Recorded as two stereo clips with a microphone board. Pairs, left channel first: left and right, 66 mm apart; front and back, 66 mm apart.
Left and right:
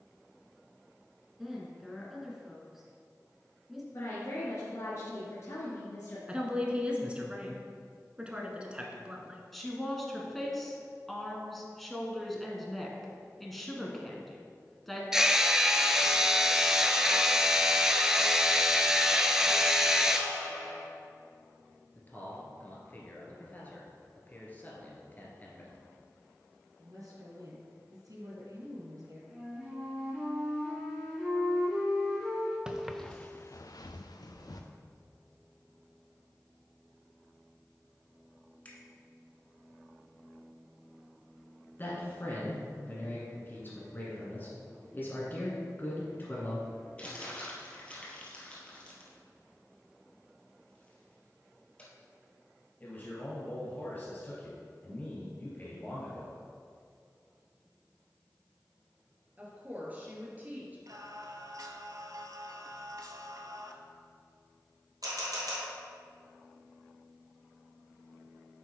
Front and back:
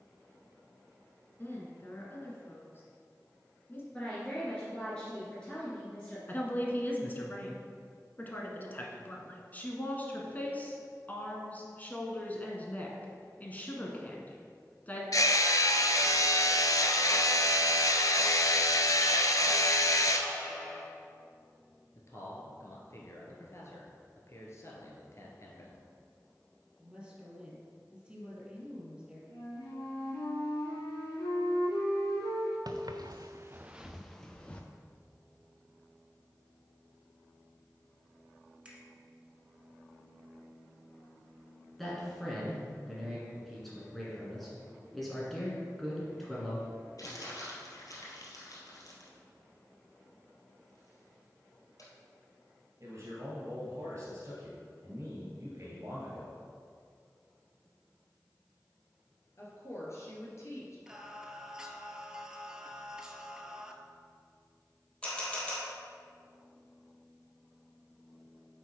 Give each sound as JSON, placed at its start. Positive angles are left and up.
{"t": 1.4, "sound": "a woman speaking", "azimuth_deg": -5, "distance_m": 1.9}
{"t": 3.9, "sound": "a woman speaking", "azimuth_deg": 70, "distance_m": 2.5}
{"t": 6.3, "sound": "a woman speaking", "azimuth_deg": -30, "distance_m": 1.3}
{"t": 9.5, "sound": "a woman speaking", "azimuth_deg": 10, "distance_m": 1.4}
{"t": 15.1, "sound": "hammering", "azimuth_deg": -10, "distance_m": 0.6}
{"t": 21.9, "sound": "a man speaking", "azimuth_deg": 35, "distance_m": 2.0}
{"t": 26.8, "sound": "a woman speaking", "azimuth_deg": -105, "distance_m": 3.0}
{"t": 29.3, "sound": "a flute", "azimuth_deg": -5, "distance_m": 2.5}
{"t": 32.7, "sound": "footsteps", "azimuth_deg": -165, "distance_m": 0.9}
{"t": 38.6, "sound": "a finger snap", "azimuth_deg": 125, "distance_m": 1.3}
{"t": 41.8, "sound": "a man speaking", "azimuth_deg": 85, "distance_m": 1.9}
{"t": 47.0, "sound": "crumpling", "azimuth_deg": 20, "distance_m": 1.9}
{"t": 52.8, "sound": "a man speaking", "azimuth_deg": 150, "distance_m": 2.5}
{"t": 59.4, "sound": "a woman speaking", "azimuth_deg": -30, "distance_m": 2.5}
{"t": 60.9, "sound": "singing", "azimuth_deg": -100, "distance_m": 0.7}
{"t": 65.0, "sound": "a camera shutter", "azimuth_deg": -70, "distance_m": 2.5}